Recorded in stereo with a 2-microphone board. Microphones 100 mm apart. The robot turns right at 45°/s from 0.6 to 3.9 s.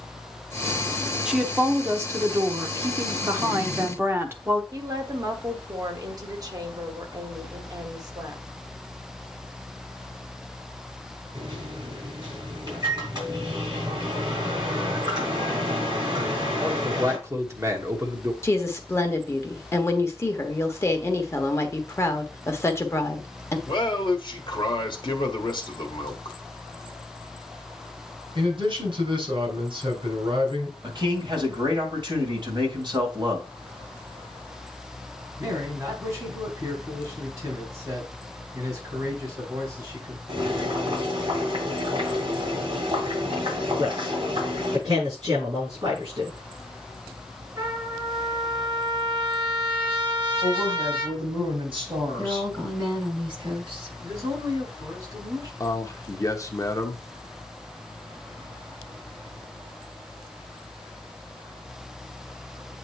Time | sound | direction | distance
1.2 | a woman speaking | 165° right | 1.0 m
4.7 | a woman speaking | 40° right (ahead or behind) | 1.4 m
11.3 | a microwave | 50° right (ahead or behind) | 4.5 m
16.6 | a man speaking | 30° right (ahead or behind) | 1.2 m
18.4 | a woman speaking | 30° left (ahead or behind) | 1.3 m
23.7 | a man speaking | 55° left (ahead or behind) | 1.6 m
28.4 | a man speaking | 65° right (ahead or behind) | 3 m
30.8 | a man speaking | 50° right (ahead or behind) | 2.5 m
35.4 | a man speaking | 35° right (ahead or behind) | 3 m
40.3 | boiling | 60° right (ahead or behind) | 2.5 m
43.8 | a man speaking | 45° right (ahead or behind) | 5.5 m
47.6 | a trumpet | 45° right (ahead or behind) | 3 m
50.4 | a woman speaking | 65° right (ahead or behind) | 3.5 m
52.2 | a woman speaking | 55° right (ahead or behind) | 4 m
54.0 | a man speaking | 40° right (ahead or behind) | 3.5 m
55.6 | a man speaking | 35° left (ahead or behind) | 0.9 m